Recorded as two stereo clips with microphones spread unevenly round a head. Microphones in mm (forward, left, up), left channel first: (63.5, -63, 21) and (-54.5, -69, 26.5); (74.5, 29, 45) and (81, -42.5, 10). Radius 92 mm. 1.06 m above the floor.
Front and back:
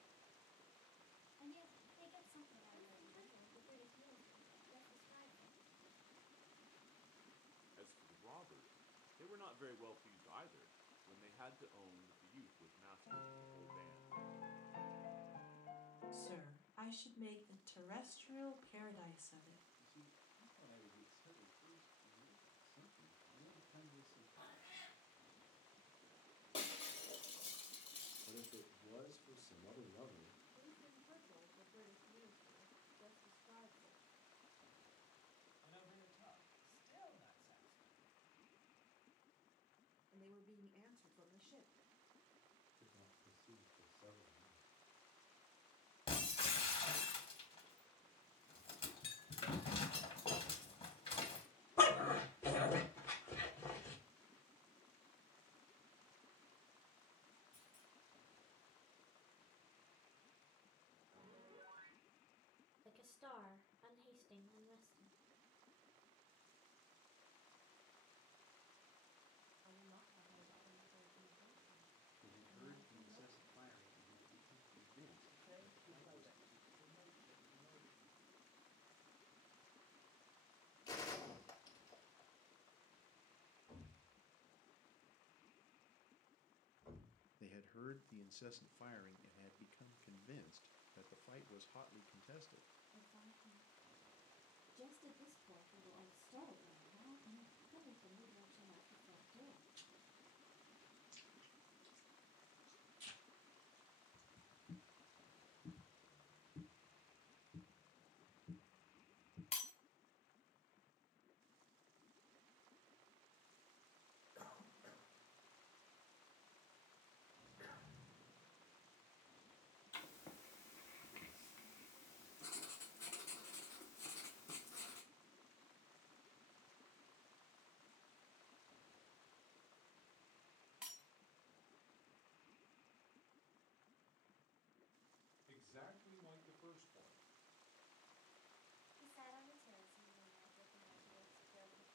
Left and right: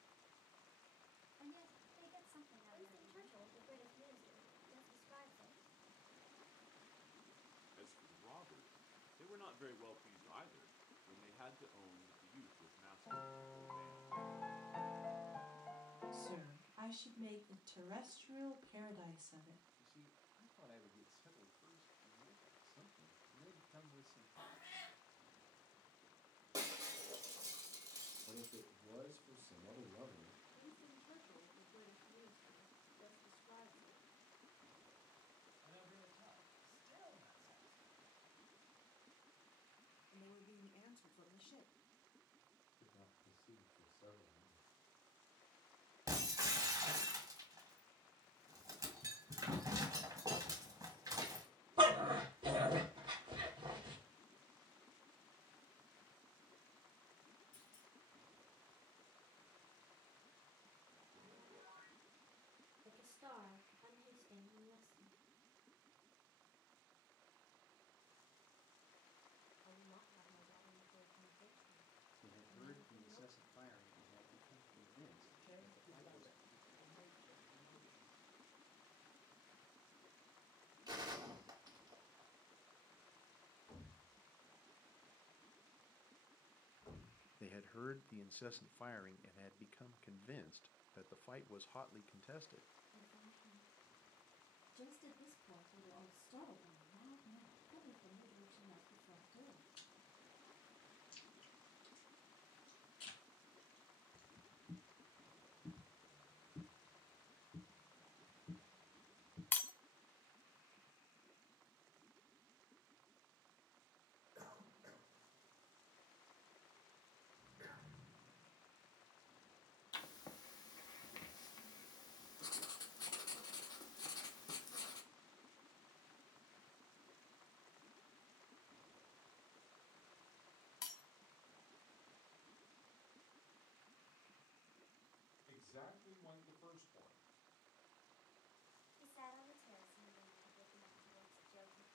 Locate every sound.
1.4 s a woman speaking: 35° right, 1.1 m
2.7 s a woman speaking: 5° right, 1.3 m
7.8 s a man speaking: 115° right, 0.6 m
13.1 s a piano: 5° left, 0.6 m
16.1 s a woman speaking: 70° right, 1.9 m
19.8 s a man speaking: 5° right, 1.0 m
24.4 s a cat meowing: 75° left, 2.0 m
26.5 s breaking glass: 40° right, 1.9 m
28.3 s a man speaking: 55° right, 1.3 m
30.5 s a woman speaking: 100° left, 1.0 m
35.6 s a man speaking: 55° right, 2.5 m
40.1 s a woman speaking: 95° left, 0.8 m
42.8 s a man speaking: 105° left, 3 m
46.1 s breaking glass: 40° right, 1.9 m
51.8 s a dog barking: 65° right, 1.6 m
57.5 s a clunk: 95° left, 1.5 m
61.1 s a piano: 130° right, 0.5 m
62.9 s a woman speaking: 85° right, 1.1 m
69.6 s a woman speaking: 120° left, 0.8 m
72.2 s a man speaking: 60° left, 0.8 m
75.3 s a man speaking: 110° left, 2.5 m
80.9 s a gunshot: 55° right, 1.7 m
83.7 s a thud: 90° left, 1.7 m
87.4 s a man speaking: 20° left, 0.5 m
92.9 s a woman speaking: 105° left, 3 m
99.8 s chewing: 115° left, 1.5 m
104.1 s footsteps: 15° right, 1.2 m; by 109.4 s 85° left, 3 m
109.5 s breaking glass: 60° left, 0.6 m
114.3 s a cough: 75° right, 2.5 m
119.9 s writing: 55° left, 0.9 m
130.8 s breaking glass: 100° left, 0.5 m
135.5 s a man speaking: 90° left, 2.5 m
139.0 s a woman speaking: 90° left, 3 m